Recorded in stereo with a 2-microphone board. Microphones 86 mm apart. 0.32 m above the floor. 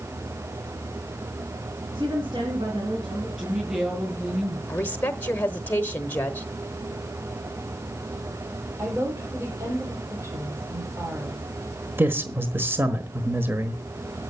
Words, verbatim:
See them standing by the hotel? Jimmy Dale was leaning. I respect your hesitation, Judge. I wrote for the end of the picture. I'm sorry. This was the summit of misery.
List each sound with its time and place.
1.9 s a woman speaking: 50° right (ahead or behind), 4.5 m; by 3.3 s 60° right (ahead or behind), 4.5 m
3.4 s a woman speaking: 10° right (ahead or behind), 7.5 m
4.7 s a woman speaking: 20° left (ahead or behind), 0.9 m
8.8 s a woman speaking: 30° right (ahead or behind), 9 m
12.0 s a man speaking: 25° right (ahead or behind), 1.2 m